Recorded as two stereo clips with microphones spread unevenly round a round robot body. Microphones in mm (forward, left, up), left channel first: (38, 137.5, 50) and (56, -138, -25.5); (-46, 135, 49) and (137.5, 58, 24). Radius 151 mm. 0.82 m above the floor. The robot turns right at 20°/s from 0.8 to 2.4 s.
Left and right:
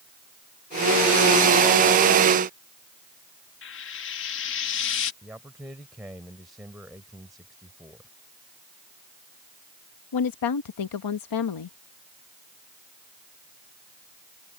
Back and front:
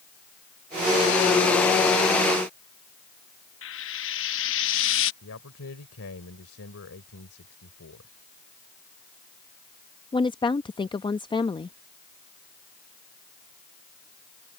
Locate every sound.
3.6 s frying: 150° left
5.2 s a man speaking: 175° right
10.1 s a woman speaking: 85° left